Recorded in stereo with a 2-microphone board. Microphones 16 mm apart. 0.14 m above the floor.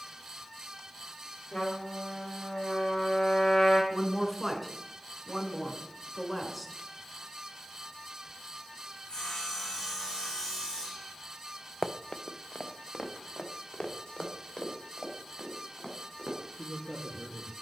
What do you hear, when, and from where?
1.5 s a trumpet: 55° left (ahead or behind), 2.5 m
3.9 s a woman speaking: centre (ahead or behind), 1.3 m
9.1 s sawing: 50° left (ahead or behind), 4.5 m
11.8 s running footsteps: 35° left (ahead or behind), 0.5 m; by 16.4 s 85° left, 3.5 m
16.6 s a man speaking: 15° right (ahead or behind), 3 m